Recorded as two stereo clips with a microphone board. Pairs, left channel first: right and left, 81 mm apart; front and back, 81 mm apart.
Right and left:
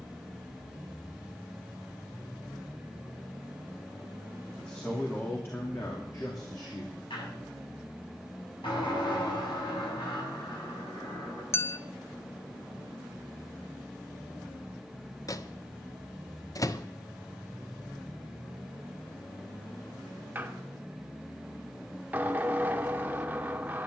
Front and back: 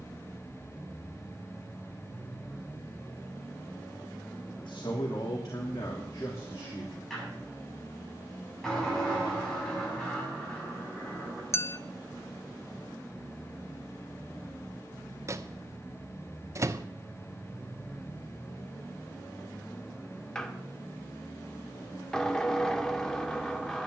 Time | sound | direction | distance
4.6 | a man speaking | 10° right | 2.5 m
7.1 | a squeak | 85° right | 8 m
11.5 | a clink | 40° right | 0.5 m
15.3 | a microwave | 130° right | 0.7 m
20.4 | a squeak | 70° left | 1.0 m